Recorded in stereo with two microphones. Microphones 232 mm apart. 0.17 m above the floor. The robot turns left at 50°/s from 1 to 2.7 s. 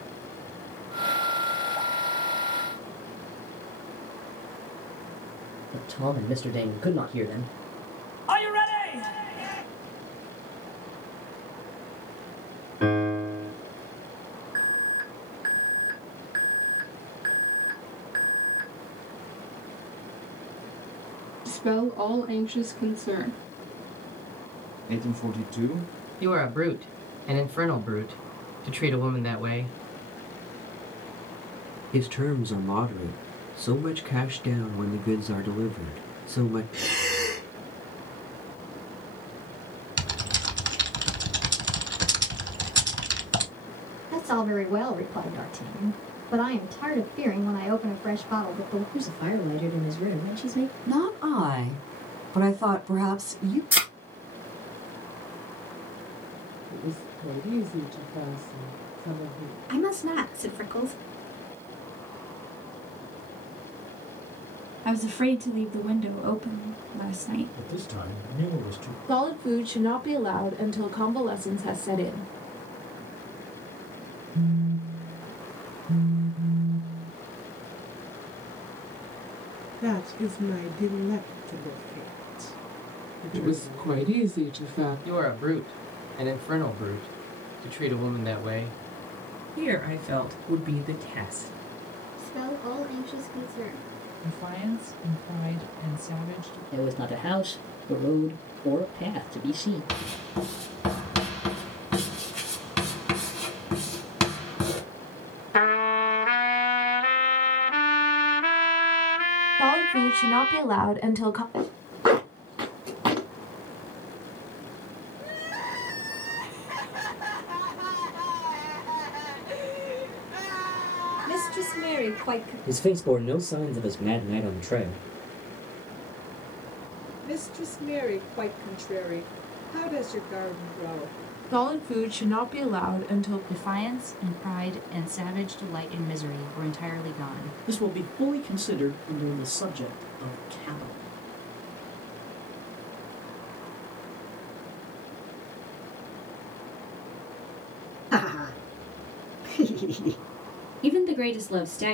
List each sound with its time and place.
5.7 s a man speaking: 15° right (ahead or behind), 2.5 m
8.3 s a shout: 10° left (ahead or behind), 1.4 m
12.8 s a piano: 30° right (ahead or behind), 1.8 m
14.6 s an alarm: 20° right (ahead or behind), 1.6 m
21.4 s a woman speaking: 25° right (ahead or behind), 1.8 m
24.9 s a man speaking: 35° right (ahead or behind), 1.3 m
26.2 s a man speaking: 5° right (ahead or behind), 1.5 m
31.9 s a man speaking: 10° right (ahead or behind), 1.9 m
36.7 s breathing: centre (ahead or behind), 3.5 m
40.0 s typing on a keyboard: 50° right (ahead or behind), 0.7 m
44.1 s a woman speaking: 5° right (ahead or behind), 1.5 m
48.9 s a woman speaking: 20° right (ahead or behind), 2.5 m
50.9 s a woman speaking: 15° right (ahead or behind), 1.1 m
53.7 s a thud: 10° right (ahead or behind), 1.2 m
56.7 s a woman speaking: 25° right (ahead or behind), 3 m
59.7 s a woman speaking: 30° right (ahead or behind), 2 m
64.8 s a woman speaking: 30° right (ahead or behind), 1.7 m
67.6 s a man speaking: 10° right (ahead or behind), 2.5 m
69.1 s a woman speaking: 20° right (ahead or behind), 3 m
74.3 s a phone buzzing: 20° right (ahead or behind), 0.6 m
79.8 s a woman speaking: centre (ahead or behind), 3 m
83.3 s a woman speaking: 25° right (ahead or behind), 1.3 m
85.0 s a man speaking: 20° right (ahead or behind), 1.4 m
89.6 s a woman speaking: 40° right (ahead or behind), 2.5 m
92.2 s a woman speaking: 5° right (ahead or behind), 3 m
94.2 s a woman speaking: 20° right (ahead or behind), 4 m
96.7 s a man speaking: centre (ahead or behind), 3 m
99.9 s writing: 5° left (ahead or behind), 2 m
105.5 s a trumpet: 35° left (ahead or behind), 0.6 m
109.6 s a woman speaking: 10° left (ahead or behind), 1.1 m
111.5 s a zipper: 20° right (ahead or behind), 1.6 m
115.2 s crying: 10° right (ahead or behind), 1.6 m
121.3 s a woman speaking: 25° right (ahead or behind), 2.5 m
122.7 s a man speaking: 5° left (ahead or behind), 3.5 m
127.2 s a woman speaking: centre (ahead or behind), 3.5 m
131.5 s a woman speaking: centre (ahead or behind), 1.5 m
133.5 s a woman speaking: 5° right (ahead or behind), 1.2 m
137.7 s a man speaking: 25° right (ahead or behind), 1.7 m
148.1 s laughter: 5° left (ahead or behind), 2 m
150.8 s a woman speaking: 35° right (ahead or behind), 1.9 m